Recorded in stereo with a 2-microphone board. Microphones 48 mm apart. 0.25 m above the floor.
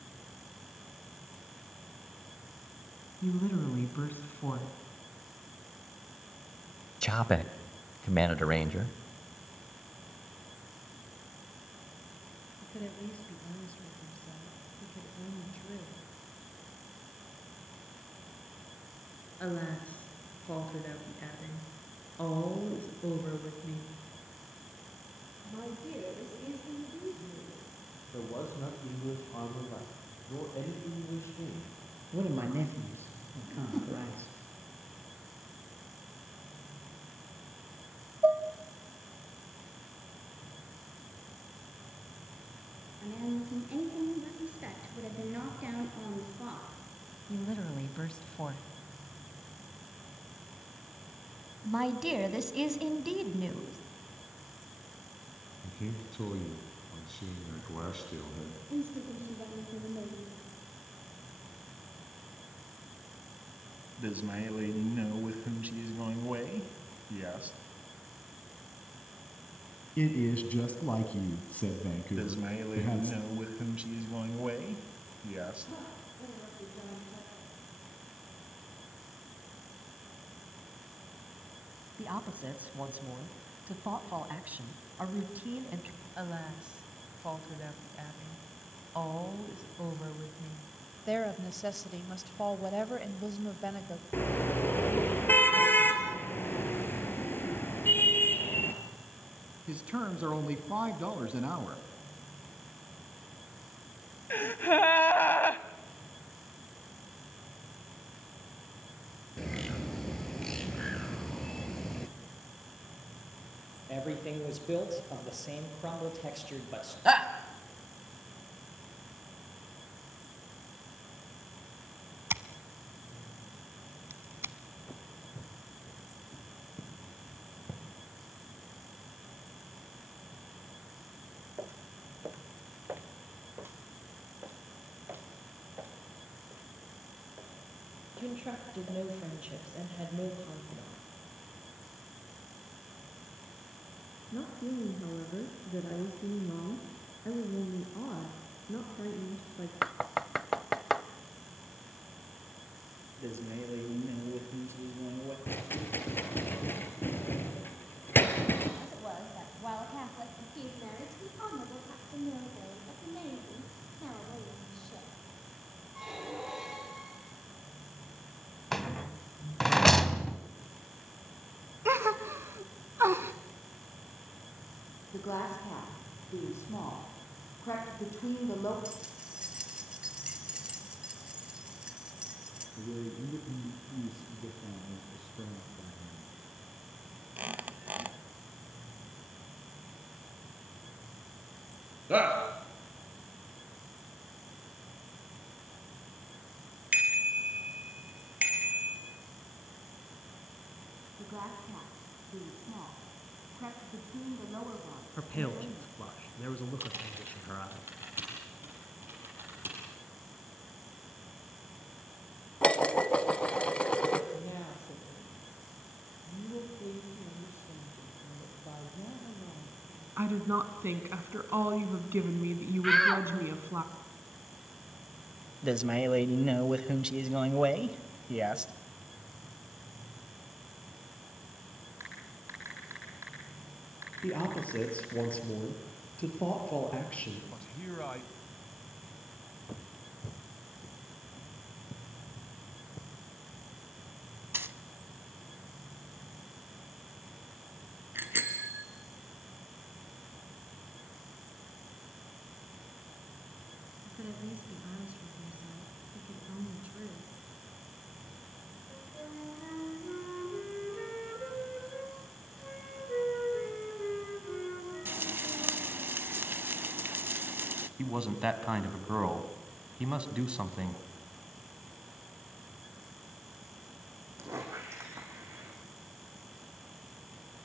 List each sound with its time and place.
3.2 s a woman speaking: 45° left (ahead or behind), 2.5 m
7.0 s a man speaking: 15° left (ahead or behind), 0.9 m
12.6 s a woman speaking: 30° left (ahead or behind), 4.5 m
19.4 s a woman speaking: 35° left (ahead or behind), 4 m
25.4 s a woman speaking: 5° right (ahead or behind), 7.5 m
28.1 s a man speaking: 75° left (ahead or behind), 7.5 m
32.1 s a man speaking: 65° right (ahead or behind), 5 m
33.4 s a whoosh: 10° left (ahead or behind), 2 m
38.2 s dishes clattering: 40° right (ahead or behind), 1.3 m
43.0 s a woman speaking: 30° right (ahead or behind), 4.5 m
47.3 s a woman speaking: 20° left (ahead or behind), 1.3 m
51.6 s a woman speaking: 10° right (ahead or behind), 2 m
55.6 s a man speaking: 5° left (ahead or behind), 2.5 m
58.7 s a woman speaking: 55° right (ahead or behind), 8 m
64.0 s a man speaking: 35° right (ahead or behind), 2 m
70.0 s a man speaking: 35° left (ahead or behind), 2 m
72.1 s a man speaking: 25° right (ahead or behind), 1.8 m
75.6 s a woman speaking: 40° left (ahead or behind), 7.5 m
82.0 s a man speaking: 35° right (ahead or behind), 1.8 m
86.2 s a woman speaking: 20° right (ahead or behind), 1.7 m
91.1 s a woman speaking: centre (ahead or behind), 1.0 m
94.1 s a car horn: 50° left (ahead or behind), 2.5 m
99.7 s a man speaking: 25° right (ahead or behind), 2.0 m
104.3 s a gasp: 50° left (ahead or behind), 0.8 m
109.4 s a bird: 15° left (ahead or behind), 1.9 m
113.9 s a man speaking: centre (ahead or behind), 4.5 m
117.0 s a shout: 15° right (ahead or behind), 1.9 m
122.3 s scissors: 60° right (ahead or behind), 0.8 m
124.9 s footsteps: 25° left (ahead or behind), 2.5 m; by 127.8 s 10° left (ahead or behind), 4.5 m
131.6 s footsteps: 65° right (ahead or behind), 0.9 m; by 139.0 s 50° right (ahead or behind), 5.5 m
138.2 s a woman speaking: 25° right (ahead or behind), 5.5 m
144.3 s a woman speaking: 50° left (ahead or behind), 3 m
149.8 s knocking: 5° left (ahead or behind), 0.6 m
153.2 s a man speaking: 75° right (ahead or behind), 5.5 m
155.5 s a rattle: 50° left (ahead or behind), 2 m
158.8 s a woman speaking: 5° left (ahead or behind), 2 m
160.6 s a woman speaking: 10° left (ahead or behind), 8.5 m
165.9 s a squeak: 10° right (ahead or behind), 2.5 m
168.7 s a rattle: 5° left (ahead or behind), 1.0 m
171.8 s a gasp: 65° right (ahead or behind), 1.1 m
175.1 s a woman speaking: 80° left, 7.5 m
178.8 s keys jangling: 20° right (ahead or behind), 3.5 m
182.8 s a man speaking: 5° right (ahead or behind), 3 m
187.4 s a squeak: 35° right (ahead or behind), 0.7 m
192.1 s a shout: 35° right (ahead or behind), 4 m
196.9 s a bicycle bell: 30° right (ahead or behind), 3.5 m
201.2 s a woman speaking: 45° right (ahead or behind), 2.5 m
205.2 s a man speaking: 35° left (ahead or behind), 2.5 m
206.8 s typing on a keyboard: 55° right (ahead or behind), 8.5 m
212.6 s dishes clattering: 25° left (ahead or behind), 1.3 m
214.3 s a woman speaking: 80° left, 6 m
220.2 s a woman speaking: 60° right (ahead or behind), 1.9 m
222.8 s a shout: 5° left (ahead or behind), 1.4 m
225.6 s a man speaking: 20° right (ahead or behind), 1.0 m
232.0 s typing on a keyboard: 75° right (ahead or behind), 8 m
234.2 s a man speaking: 30° left (ahead or behind), 5 m
237.5 s a man speaking: 25° left (ahead or behind), 1.3 m
239.7 s footsteps: 10° right (ahead or behind), 0.7 m; by 243.1 s 85° left, 3 m
244.5 s a dropped coin: 60° right (ahead or behind), 0.6 m
248.2 s a bicycle bell: 55° right (ahead or behind), 2.5 m
254.1 s a woman speaking: 35° right (ahead or behind), 3.5 m
258.9 s a flute: 5° left (ahead or behind), 6 m
265.1 s frying: 50° right (ahead or behind), 0.7 m
268.0 s a man speaking: 20° right (ahead or behind), 2.5 m
274.4 s a squeak: 85° right, 5.5 m